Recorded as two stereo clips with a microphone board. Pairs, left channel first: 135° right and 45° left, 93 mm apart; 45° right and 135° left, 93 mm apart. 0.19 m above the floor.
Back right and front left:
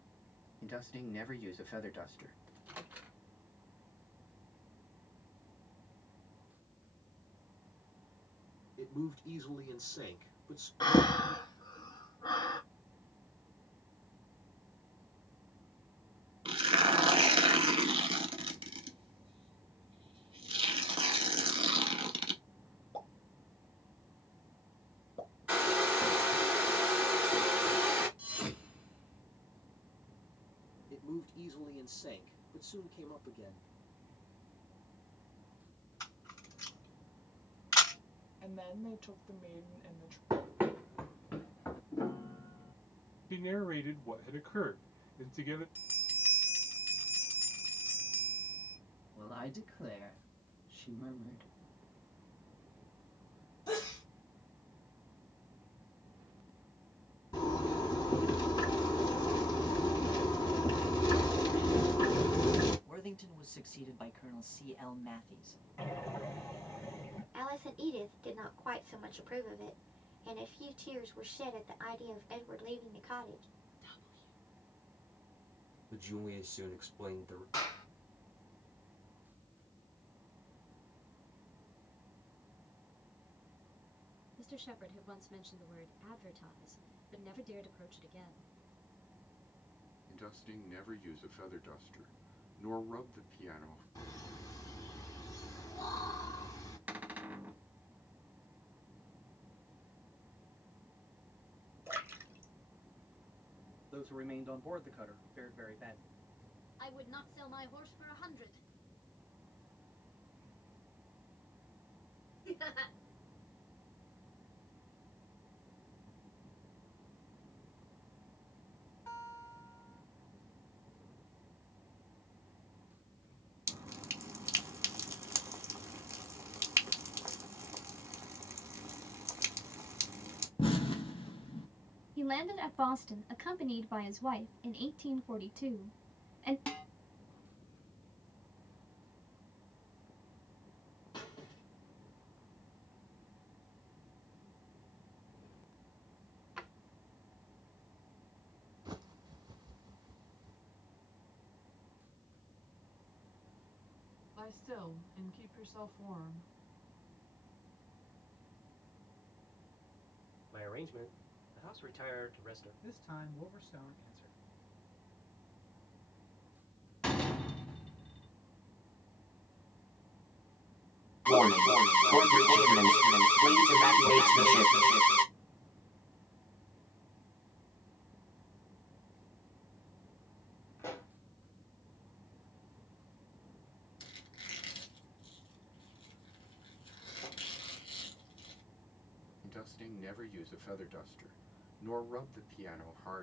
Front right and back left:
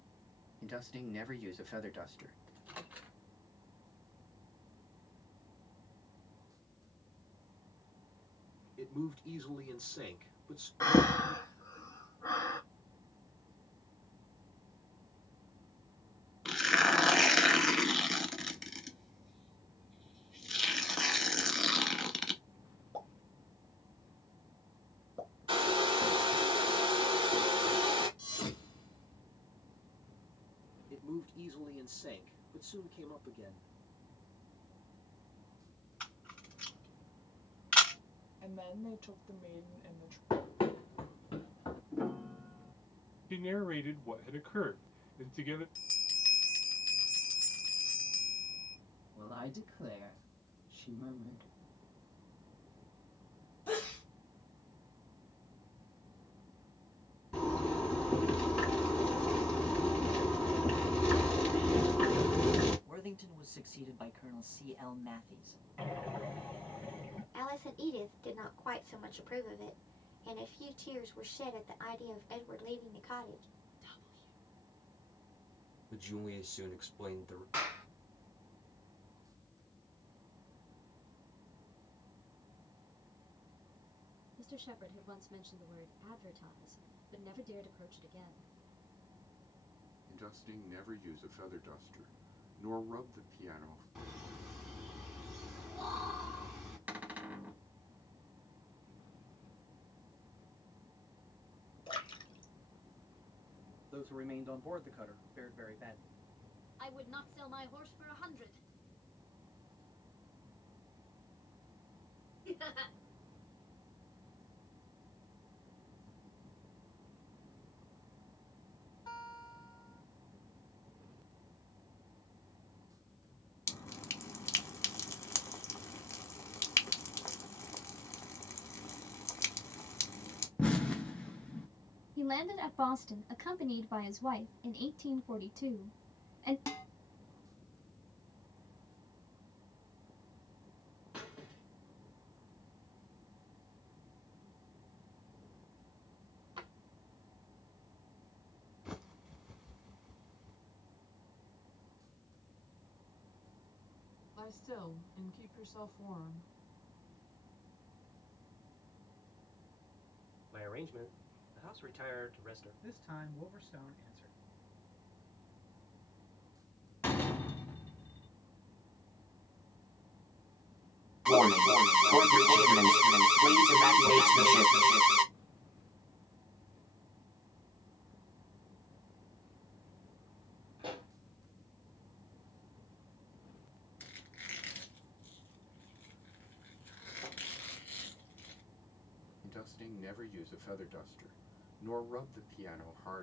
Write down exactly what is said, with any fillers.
In dusting, never use a feather duster. It moved easily in sync, but... It moved easily in sync, but soon came up again. And then they took the maiden in the tree. He narrated what had occurred, and together... Well, I declare, she murmured. Worthington was succeeded by Colonel C L Matthews. Alice and Edith did not quite so much approve of it, and a few tears were shed at the idea of Edward leaving the cottage. But Julia soon explained the... Mister Shepherd had once mentioned the word advertise, but never dared approach it again. In dusting, never use a feather duster, nor rub the piano. Those who remained on board the cutter fared very badly. I would not sell my horse for a hundred. He landed at Boston, accompanied by his wife, in eighteen forty-two, and... Lie still and keep yourself warm. By arrangement, the house retired to rest. This time, Wolverstone answered. Warning, warning, port breach imminent. Please evacuate the ship. In dusting, never use a feather duster, nor rub the piano hard.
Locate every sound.
0.6 s a man speaking: 140° right, 1.2 m
2.5 s a microwave: 85° left, 0.8 m
8.8 s a man speaking: 120° right, 2.0 m
10.8 s breathing: 100° right, 0.7 m
16.4 s tearing paper: 40° left, 0.6 m
22.9 s a pop: 155° right, 1.9 m
25.5 s a hair dryer: 120° left, 1.0 m
28.2 s a thud: 30° right, 0.7 m
30.9 s a man speaking: 105° right, 2 m
36.0 s a camera shutter: 120° right, 2 m
38.4 s a woman speaking: 120° left, 1.6 m
40.3 s running footsteps: straight ahead, 0.7 m; by 41.8 s 80° right, 1.3 m
41.9 s a piano: 135° right, 1.3 m
43.3 s a man speaking: 115° right, 1.2 m
45.8 s a bell: 20° right, 1.0 m
49.1 s a woman speaking: 140° left, 1.2 m
53.7 s a sneeze: 110° right, 1.8 m
57.3 s a zipper: 125° right, 2 m
62.9 s a man speaking: 170° left, 1.0 m
65.8 s breathing: 110° right, 1.2 m
67.3 s a woman speaking: 20° right, 1.1 m
73.8 s whispering: 165° right, 1.9 m
75.9 s a man speaking: 25° left, 1.6 m
77.5 s a clap: 160° right, 1.8 m
84.4 s a woman speaking: 130° left, 1.6 m
90.1 s a man speaking: 155° left, 1.2 m
94.0 s laughter: 140° right, 2.0 m
96.9 s a cupboard door: 90° left, 0.7 m
101.9 s a splash: 15° right, 0.8 m
103.9 s a man speaking: 105° left, 1.0 m
106.8 s a woman speaking: 130° right, 2 m
112.5 s laughter: 105° right, 2 m
119.1 s a guitar: 80° right, 1.6 m
123.7 s dripping: straight ahead, 0.5 m
130.6 s an explosion: 125° right, 0.7 m
132.2 s a woman speaking: 110° left, 1.1 m
136.7 s dishes clattering: 70° right, 0.7 m
141.1 s a squeak: 150° right, 1.6 m
146.6 s a drawer: 125° left, 0.6 m
148.8 s a bird: 50° left, 0.5 m
154.3 s a woman speaking: 20° right, 1.2 m
160.5 s a man speaking: 150° right, 2 m
162.8 s a man speaking: 155° right, 2.5 m
167.0 s a door slam: 65° right, 0.7 m
171.2 s an alarm: 160° right, 0.8 m
180.8 s a pop: 160° left, 1.1 m
184.0 s a squeak: 115° right, 0.9 m
189.4 s a man speaking: 55° right, 1.4 m